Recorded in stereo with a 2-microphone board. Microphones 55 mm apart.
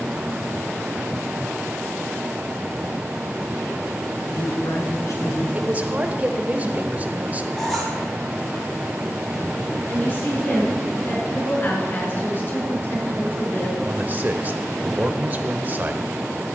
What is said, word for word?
It was hard to get the newspapers in those days. And you see here that people out as to his two content. On the sixth, Morton was in sight.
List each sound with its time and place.
4.2 s a man speaking: 80° left, 4.5 m; by 5.5 s 75° left (ahead or behind), 3 m
5.5 s a woman speaking: 25° right (ahead or behind), 1.2 m
7.6 s a squeak: 5° left (ahead or behind), 4.5 m
9.9 s a woman speaking: 40° left (ahead or behind), 5 m
13.9 s a man speaking: 30° right (ahead or behind), 0.9 m